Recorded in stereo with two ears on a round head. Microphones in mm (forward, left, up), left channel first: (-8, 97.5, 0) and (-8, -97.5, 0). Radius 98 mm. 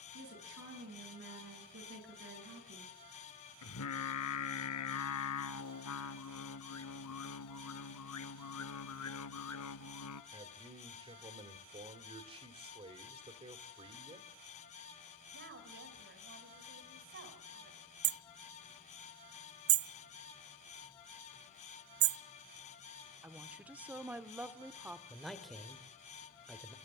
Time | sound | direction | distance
0.1 | a woman speaking | 55° right (ahead or behind) | 8.5 m
3.6 | singing | 80° left | 0.8 m
10.3 | a man speaking | 25° right (ahead or behind) | 2.5 m
15.3 | a woman speaking | 60° right (ahead or behind) | 3.5 m
18.0 | hammering | 50° right (ahead or behind) | 0.6 m
23.2 | a woman speaking | 5° right (ahead or behind) | 1.4 m
25.1 | a man speaking | centre (ahead or behind) | 2 m